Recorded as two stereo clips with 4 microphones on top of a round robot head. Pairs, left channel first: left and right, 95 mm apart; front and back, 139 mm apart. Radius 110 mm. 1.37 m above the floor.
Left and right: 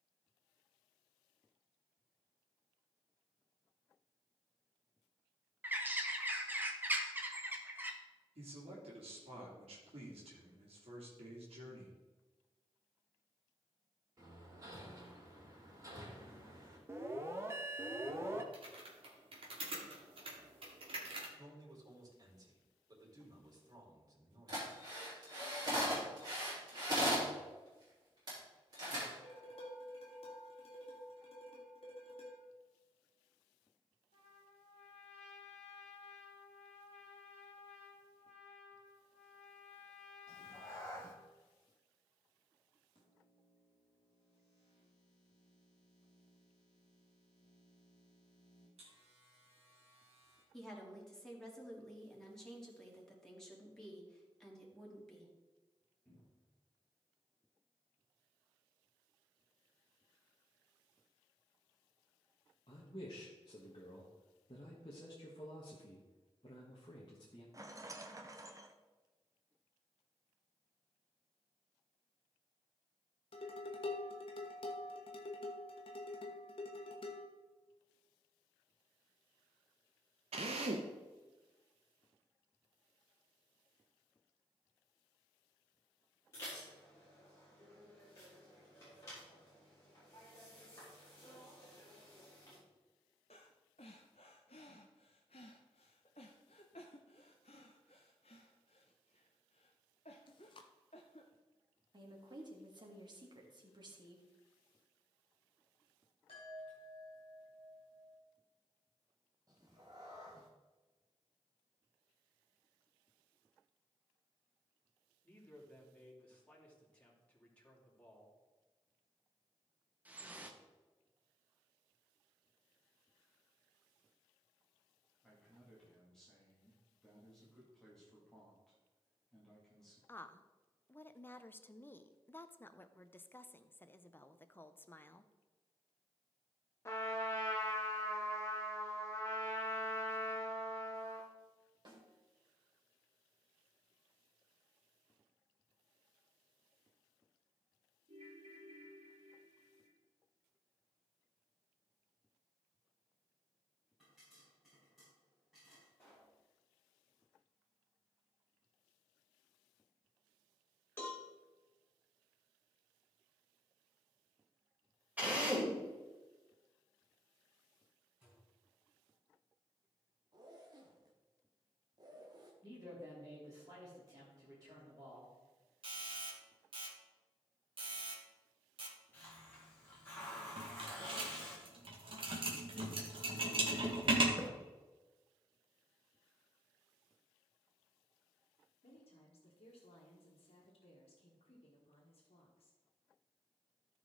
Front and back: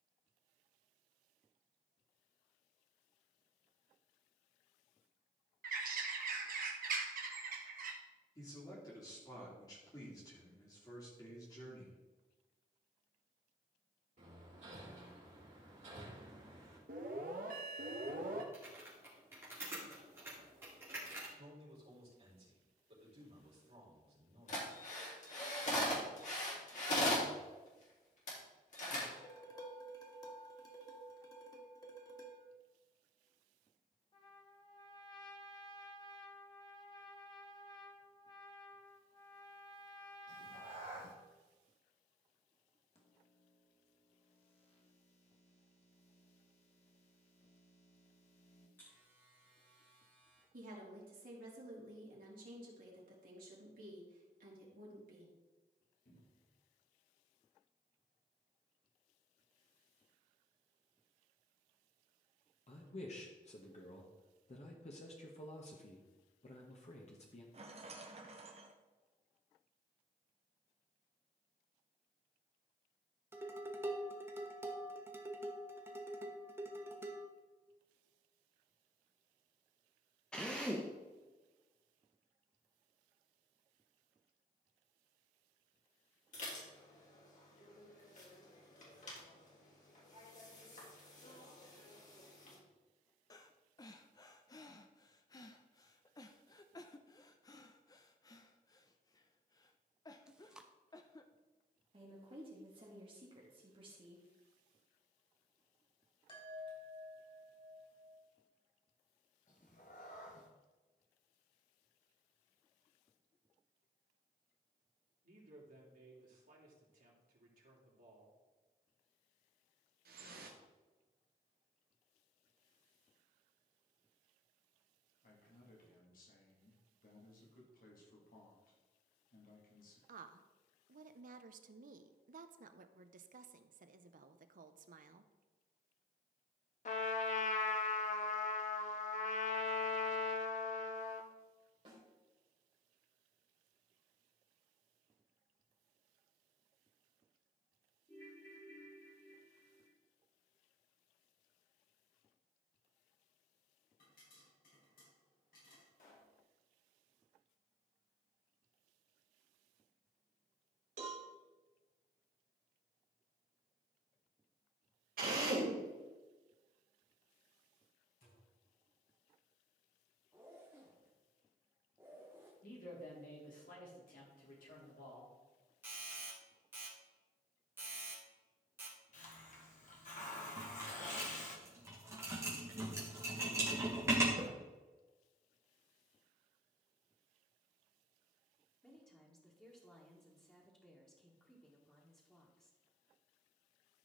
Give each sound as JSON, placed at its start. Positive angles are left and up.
{"t": 5.6, "sound": "a bird", "azimuth_deg": -160, "distance_m": 1.2}
{"t": 8.3, "sound": "a man speaking", "azimuth_deg": -70, "distance_m": 2.5}
{"t": 14.2, "sound": "hammering", "azimuth_deg": -140, "distance_m": 4.0}
{"t": 16.9, "sound": "an alarm", "azimuth_deg": -150, "distance_m": 1.1}
{"t": 18.5, "sound": "typing on a keyboard", "azimuth_deg": -105, "distance_m": 2.0}
{"t": 21.4, "sound": "a man speaking", "azimuth_deg": -135, "distance_m": 4.0}
{"t": 24.5, "sound": "a drill", "azimuth_deg": -35, "distance_m": 3.5}
{"t": 29.2, "sound": "dishes clattering", "azimuth_deg": 60, "distance_m": 1.9}
{"t": 34.1, "sound": "a trumpet", "azimuth_deg": 50, "distance_m": 1.3}
{"t": 40.3, "sound": "a cat meowing", "azimuth_deg": 150, "distance_m": 2.5}
{"t": 43.0, "sound": "a microwave", "azimuth_deg": 40, "distance_m": 2.0}
{"t": 48.8, "sound": "a buzzer", "azimuth_deg": -80, "distance_m": 2.5}
{"t": 50.5, "sound": "a woman speaking", "azimuth_deg": 175, "distance_m": 3.0}
{"t": 56.0, "sound": "a cupboard door", "azimuth_deg": 15, "distance_m": 3.5}
{"t": 62.7, "sound": "a man speaking", "azimuth_deg": 35, "distance_m": 1.2}
{"t": 67.5, "sound": "a rattle", "azimuth_deg": -140, "distance_m": 1.1}
{"t": 73.3, "sound": "dishes clattering", "azimuth_deg": 105, "distance_m": 1.1}
{"t": 80.3, "sound": "a drill", "azimuth_deg": -85, "distance_m": 0.8}
{"t": 86.3, "sound": "dishes clattering", "azimuth_deg": 25, "distance_m": 3.0}
{"t": 93.3, "sound": "breathing", "azimuth_deg": 55, "distance_m": 0.6}
{"t": 100.3, "sound": "chewing", "azimuth_deg": 95, "distance_m": 0.6}
{"t": 101.9, "sound": "a woman speaking", "azimuth_deg": -125, "distance_m": 2.5}
{"t": 106.3, "sound": "a chime", "azimuth_deg": 45, "distance_m": 3.0}
{"t": 109.5, "sound": "a cat meowing", "azimuth_deg": -25, "distance_m": 0.8}
{"t": 115.2, "sound": "a man speaking", "azimuth_deg": 165, "distance_m": 3.0}
{"t": 120.0, "sound": "dripping", "azimuth_deg": -160, "distance_m": 0.8}
{"t": 125.2, "sound": "a man speaking", "azimuth_deg": 5, "distance_m": 2.5}
{"t": 130.1, "sound": "a woman speaking", "azimuth_deg": 160, "distance_m": 0.7}
{"t": 136.8, "sound": "a trumpet", "azimuth_deg": 25, "distance_m": 1.0}
{"t": 141.8, "sound": "a snare drum", "azimuth_deg": -125, "distance_m": 4.0}
{"t": 148.1, "sound": "a ringtone", "azimuth_deg": -80, "distance_m": 2.0}
{"t": 154.0, "sound": "a pop", "azimuth_deg": 0, "distance_m": 5.0}
{"t": 156.0, "sound": "a pop", "azimuth_deg": 15, "distance_m": 2.5}
{"t": 161.0, "sound": "a cowbell", "azimuth_deg": 160, "distance_m": 3.0}
{"t": 165.2, "sound": "a drill", "azimuth_deg": -160, "distance_m": 3.0}
{"t": 168.2, "sound": "a thud", "azimuth_deg": -10, "distance_m": 5.0}
{"t": 170.3, "sound": "a zipper", "azimuth_deg": -110, "distance_m": 1.1}
{"t": 172.6, "sound": "a man speaking", "azimuth_deg": -30, "distance_m": 3.5}
{"t": 175.8, "sound": "a doorbell", "azimuth_deg": -105, "distance_m": 2.5}
{"t": 179.1, "sound": "a hiss", "azimuth_deg": 20, "distance_m": 2.0}
{"t": 180.6, "sound": "a rattle", "azimuth_deg": -110, "distance_m": 1.9}
{"t": 184.4, "sound": "a splash", "azimuth_deg": 150, "distance_m": 0.8}
{"t": 188.8, "sound": "a woman speaking", "azimuth_deg": 80, "distance_m": 1.7}